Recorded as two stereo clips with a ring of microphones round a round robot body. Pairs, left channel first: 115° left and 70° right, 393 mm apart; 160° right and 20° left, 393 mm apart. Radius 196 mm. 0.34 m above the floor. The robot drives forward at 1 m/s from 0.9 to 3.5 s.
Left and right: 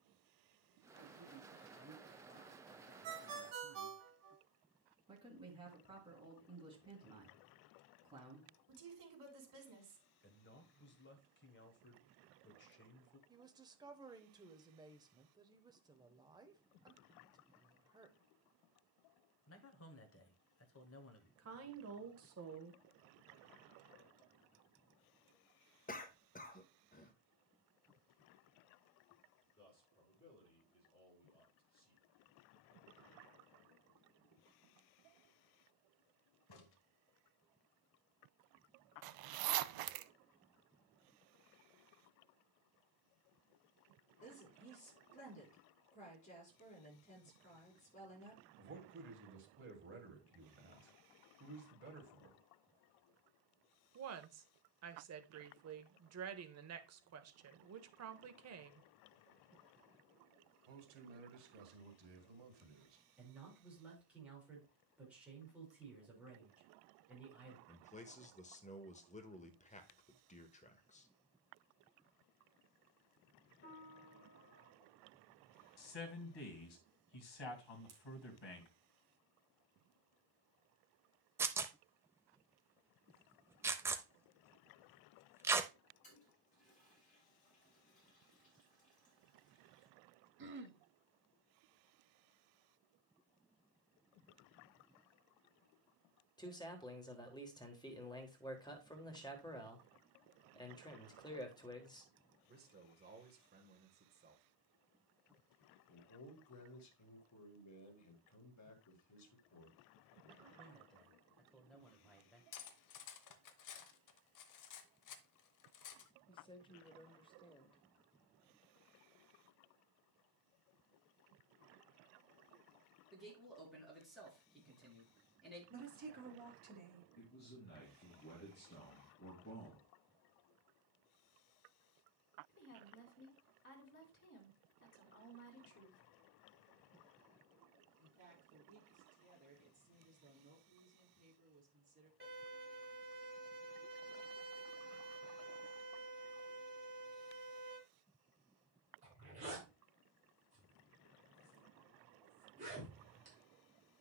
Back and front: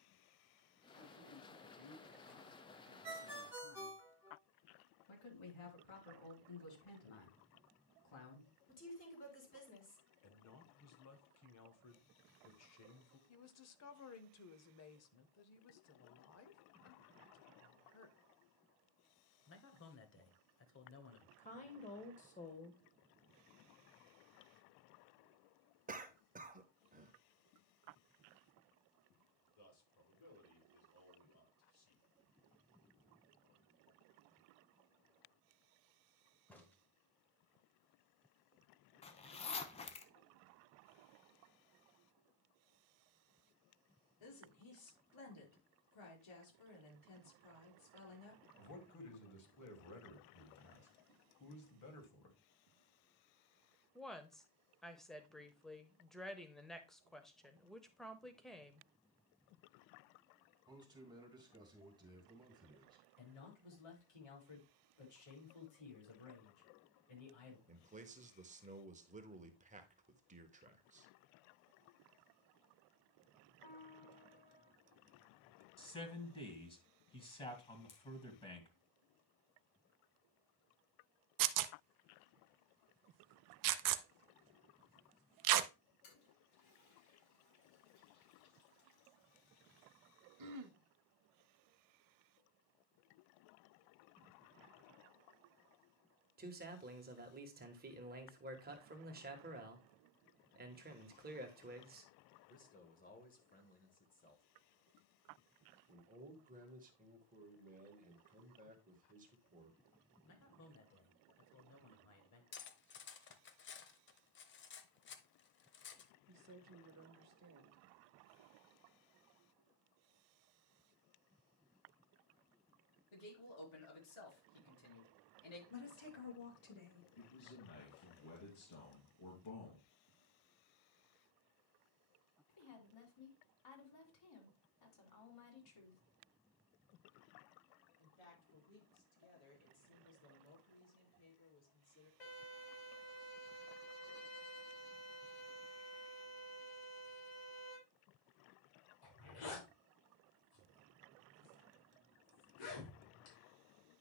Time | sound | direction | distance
0.9 | a man speaking | 125° right | 6.5 m
3.0 | a ringtone | 55° right | 3.5 m
5.1 | a man speaking | 145° right | 3.5 m
8.7 | a woman speaking | 90° right | 4 m
10.2 | a man speaking | 165° left | 1.6 m
13.3 | a woman speaking | 140° right | 1.0 m
19.5 | a man speaking | 155° left | 1.4 m
21.4 | a woman speaking | 95° right | 1.6 m
25.9 | a cough | 70° left | 0.9 m
29.6 | a man speaking | 170° right | 7 m
36.5 | a crack | 115° left | 1.2 m
39.0 | a zipper | 80° right | 0.7 m
44.2 | a woman speaking | 175° right | 5.5 m
48.6 | a man speaking | 120° right | 2.5 m
54.0 | a woman speaking | 70° right | 1.0 m
60.7 | a man speaking | 55° right | 2.5 m
63.2 | a man speaking | 155° right | 6 m
67.7 | a man speaking | 65° left | 0.9 m
73.6 | a piano | 170° left | 2.5 m
75.8 | a man speaking | 125° left | 2.5 m
77.9 | a pop | 125° right | 3 m
81.4 | tearing paper | 15° left | 0.6 m
86.0 | a toilet flushing | 175° right | 4 m
90.4 | throat clearing | 10° right | 1.0 m
96.4 | a man speaking | 45° left | 1.4 m
102.5 | a man speaking | 110° right | 1.5 m
105.9 | a man speaking | 85° left | 1.7 m
110.2 | a man speaking | 160° right | 1.6 m
112.5 | cutlery clinking | 145° left | 0.9 m
116.3 | a woman speaking | 40° left | 1.0 m
123.1 | a man speaking | 155° right | 5 m
125.7 | a woman speaking | 135° right | 6 m
127.2 | a man speaking | straight behind | 3.5 m
132.5 | a woman speaking | 175° left | 4 m
138.0 | a woman speaking | 140° right | 5 m
142.2 | a violin | 135° right | 7 m
149.0 | a zipper | 140° right | 6 m